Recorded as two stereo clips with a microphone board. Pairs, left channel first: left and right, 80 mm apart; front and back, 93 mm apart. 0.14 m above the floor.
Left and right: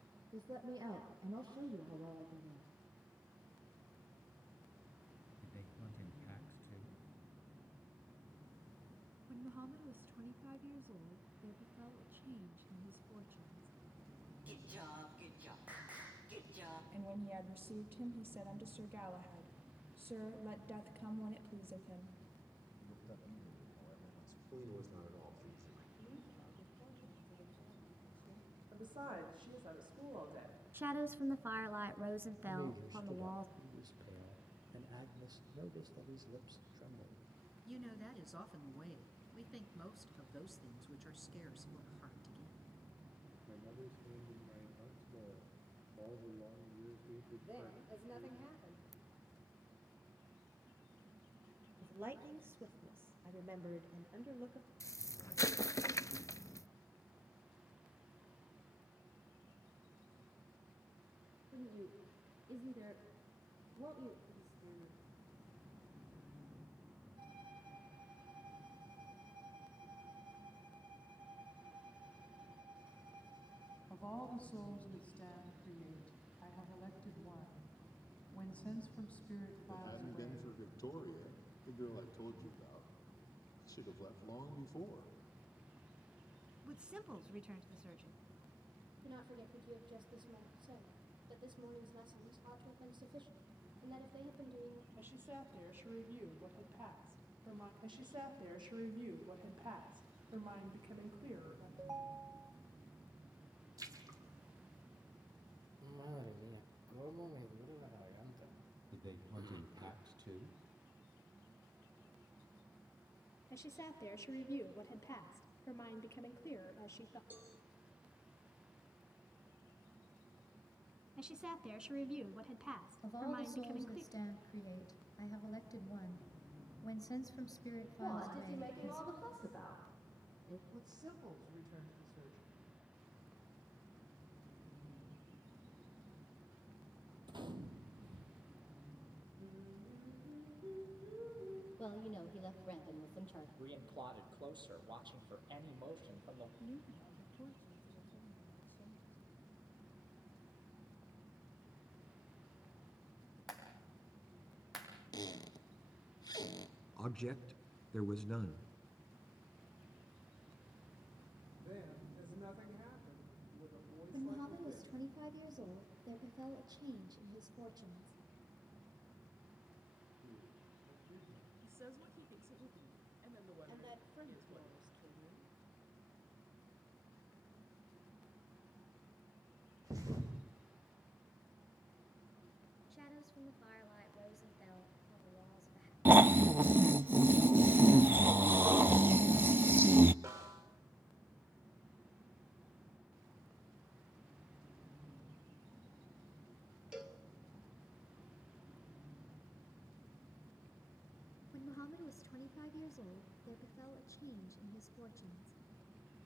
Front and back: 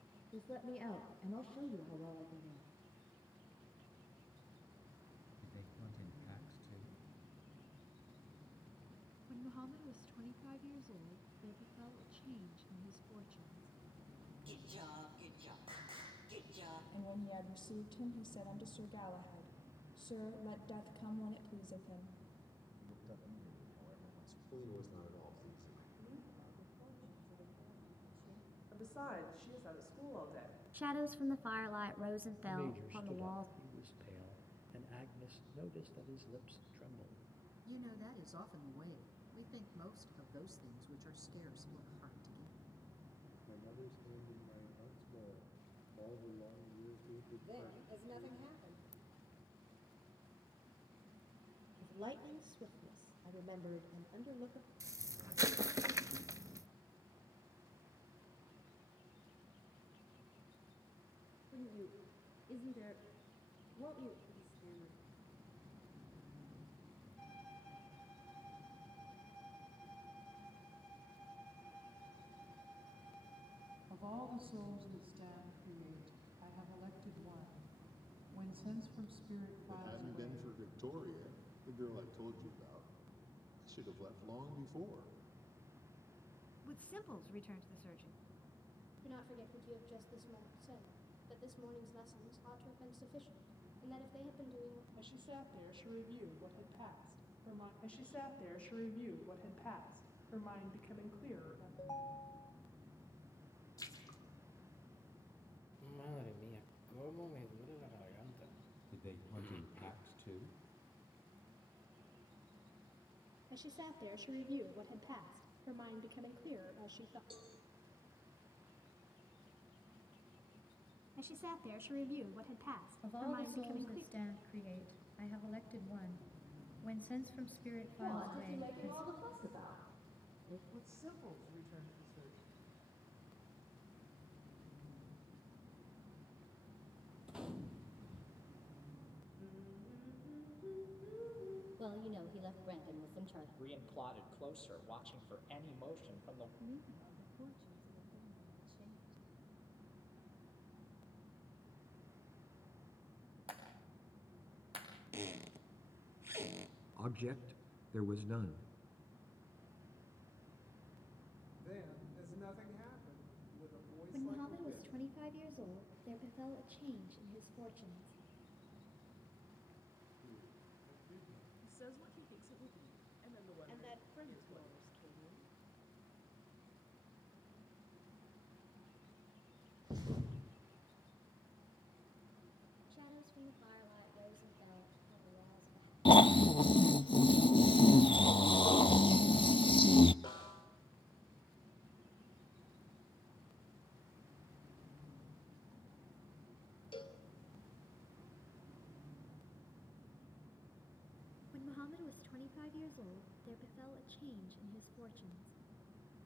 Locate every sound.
0.3 s a woman speaking: 80° right, 3 m
5.4 s a man speaking: 40° left, 2.5 m
9.3 s a woman speaking: 115° right, 1.3 m
14.5 s singing: 160° right, 4.5 m
16.9 s a woman speaking: 30° right, 3.5 m
22.8 s a man speaking: 140° left, 5.5 m
24.5 s a man speaking: 45° right, 8 m
26.0 s a woman speaking: 165° left, 6.5 m
28.7 s a woman speaking: 85° right, 6.5 m
30.7 s a woman speaking: 125° right, 1.4 m
32.5 s a man speaking: 105° right, 3 m
37.7 s a woman speaking: straight behind, 2.0 m
43.3 s a man speaking: 30° right, 2.5 m
47.4 s a woman speaking: 160° right, 4.5 m
48.9 s a ringtone: straight behind, 0.9 m
51.8 s a woman speaking: 150° right, 3 m
54.8 s an explosion: 130° left, 0.5 m
61.5 s a woman speaking: 60° right, 2.5 m
67.2 s a violin: 85° right, 6 m
73.9 s a woman speaking: 165° left, 6.5 m
79.7 s a man speaking: 130° left, 4.5 m
86.6 s a woman speaking: 40° right, 1.2 m
89.0 s a woman speaking: 90° right, 4.5 m
95.0 s a woman speaking: 155° right, 4.5 m
97.8 s a woman speaking: 80° right, 6.5 m
101.8 s a ringtone: 50° right, 3 m
103.8 s a splash: 50° right, 2.5 m
105.8 s a cough: 70° right, 3.5 m
108.9 s a man speaking: 65° right, 4 m
113.5 s a woman speaking: 140° left, 3.5 m
117.3 s a cowbell: 155° right, 6.5 m
121.2 s a woman speaking: 155° right, 1.5 m
123.0 s a woman speaking: 70° left, 2.5 m
128.0 s a woman speaking: straight behind, 7 m
130.7 s a woman speaking: 120° right, 6 m
137.2 s a gunshot: 100° right, 1.5 m
139.4 s singing: 100° right, 8.5 m
141.8 s a woman speaking: 165° left, 5 m
143.6 s a man speaking: 80° right, 3.5 m
146.6 s a woman speaking: 155° left, 5.5 m
153.5 s a clap: straight behind, 5.5 m
155.1 s a squeak: 115° left, 1.0 m
157.0 s a man speaking: 155° left, 1.1 m
161.6 s a woman speaking: 95° right, 7 m
164.1 s a woman speaking: 110° right, 3.5 m
170.2 s a man speaking: 85° right, 9 m
171.6 s a woman speaking: 50° right, 2.5 m
173.7 s a woman speaking: 80° right, 2.5 m
179.8 s a thud: 135° right, 6 m
182.9 s a woman speaking: 175° right, 2.5 m
186.1 s snoring: 25° right, 0.5 m
190.2 s a snare drum: 45° right, 9 m
196.9 s a cowbell: 10° right, 2.5 m
201.5 s a woman speaking: 65° left, 1.5 m